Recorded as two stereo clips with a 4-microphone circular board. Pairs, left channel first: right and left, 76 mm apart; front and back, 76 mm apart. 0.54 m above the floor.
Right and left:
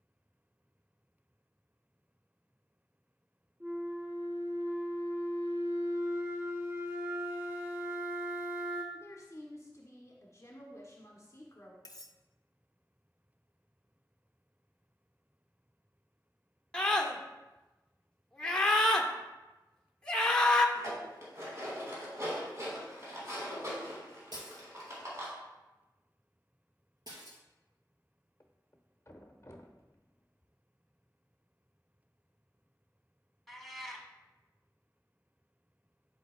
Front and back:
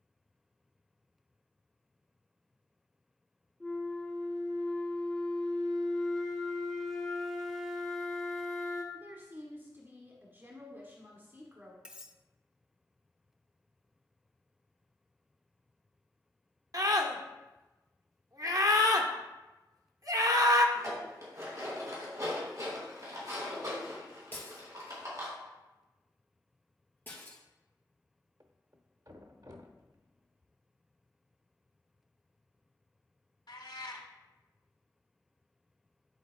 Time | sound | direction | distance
3.6 | a flute | 85° left | 1.3 m
8.9 | a woman speaking | 125° right | 1.1 m
11.8 | cutlery clinking | 105° right | 0.6 m
16.7 | a scream | 165° right | 1.1 m
20.8 | dishes clattering | 140° left | 3.5 m
24.3 | breaking glass | 65° left | 2 m
28.4 | a thud | 145° right | 0.8 m
33.5 | a cat meowing | 5° right | 1.1 m